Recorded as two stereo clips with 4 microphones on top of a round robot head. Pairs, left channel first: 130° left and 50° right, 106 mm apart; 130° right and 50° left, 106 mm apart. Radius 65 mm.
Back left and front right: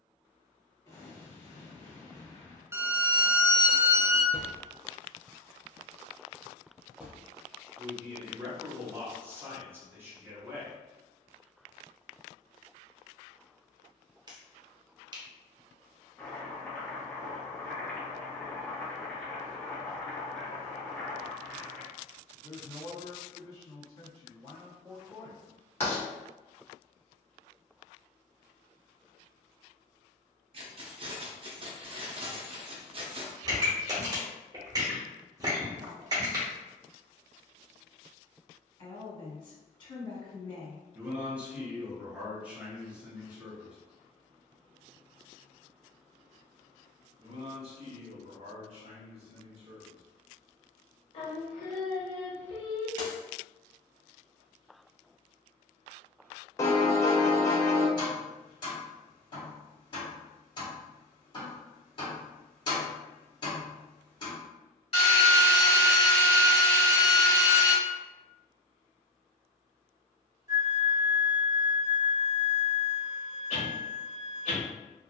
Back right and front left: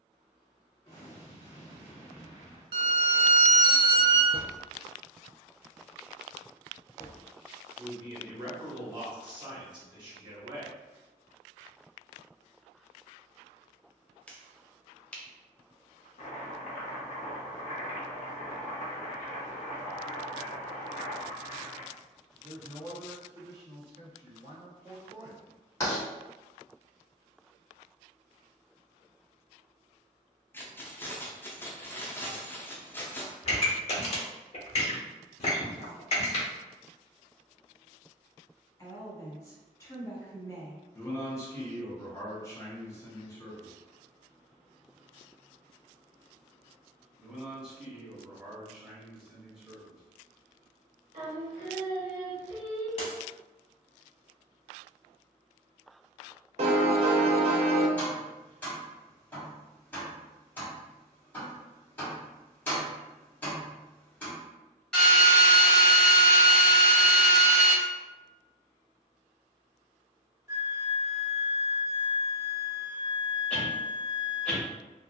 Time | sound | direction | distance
0.8 | an explosion | 175° right | 1.8 m
2.7 | a violin | 15° left | 0.6 m
4.3 | a thud | 115° right | 0.6 m
7.8 | a man speaking | 15° left | 1.2 m
14.3 | a finger snap | 60° right | 0.6 m
16.2 | chopping | 150° right | 0.8 m
22.3 | a man speaking | 85° left | 1.9 m
25.8 | writing | 175° right | 1.5 m
30.5 | keys jangling | 65° right | 0.6 m
33.4 | a pop | 105° right | 0.8 m
38.8 | a woman speaking | 170° left | 1.9 m
40.9 | a man speaking | 115° right | 1.2 m
47.2 | a man speaking | 30° right | 0.9 m
51.1 | singing | 95° left | 1.0 m
53.0 | a dropped coin | 170° right | 0.7 m
56.6 | a piano | 70° left | 0.6 m
58.0 | tapping | 160° left | 1.8 m
64.9 | a drill | 145° left | 1.6 m
70.5 | a flute | 5° right | 1.7 m
73.5 | a whoosh | 145° left | 0.9 m